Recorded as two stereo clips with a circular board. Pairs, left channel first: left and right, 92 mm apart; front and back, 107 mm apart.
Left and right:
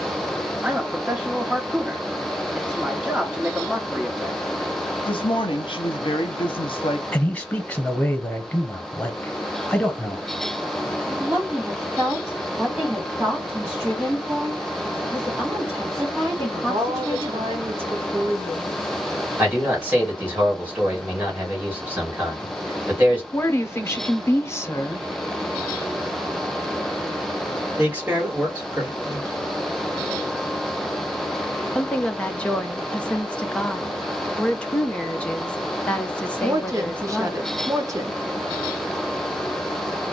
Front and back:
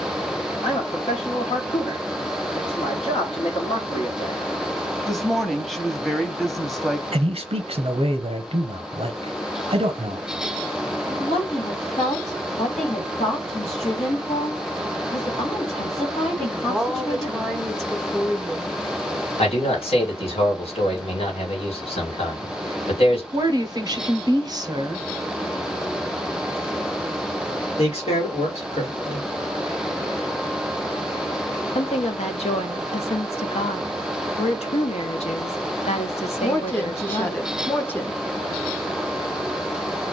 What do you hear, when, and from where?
0.6 s a man speaking: 10° right, 1.2 m
5.1 s a woman speaking: 90° left, 0.7 m
7.1 s a man speaking: 165° left, 0.8 m
11.1 s a woman speaking: 15° right, 1.6 m
16.4 s a woman speaking: 85° right, 1.1 m
19.4 s a man speaking: 20° right, 1.6 m
23.3 s a woman speaking: 140° left, 0.6 m
27.8 s a man speaking: 15° right, 1.3 m
31.8 s a woman speaking: 15° left, 0.6 m
36.4 s a woman speaking: 60° right, 0.6 m